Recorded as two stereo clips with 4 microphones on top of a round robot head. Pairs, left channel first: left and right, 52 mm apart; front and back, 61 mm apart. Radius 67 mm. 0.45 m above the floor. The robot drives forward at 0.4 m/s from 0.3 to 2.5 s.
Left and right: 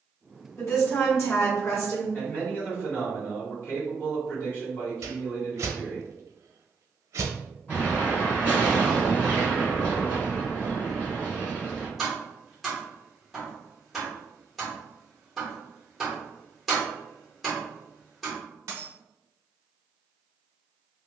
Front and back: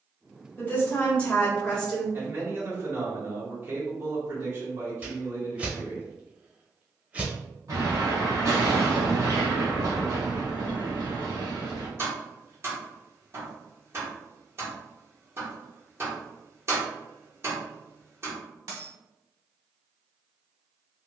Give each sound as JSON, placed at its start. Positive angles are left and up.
{"t": 0.6, "sound": "a woman speaking", "azimuth_deg": 60, "distance_m": 1.8}
{"t": 2.1, "sound": "a man speaking", "azimuth_deg": 130, "distance_m": 1.6}
{"t": 5.0, "sound": "a whoosh", "azimuth_deg": -110, "distance_m": 0.7}
{"t": 7.7, "sound": "an explosion", "azimuth_deg": 150, "distance_m": 1.7}
{"t": 12.0, "sound": "tapping", "azimuth_deg": 180, "distance_m": 1.5}
{"t": 18.7, "sound": "a dropped coin", "azimuth_deg": -135, "distance_m": 0.8}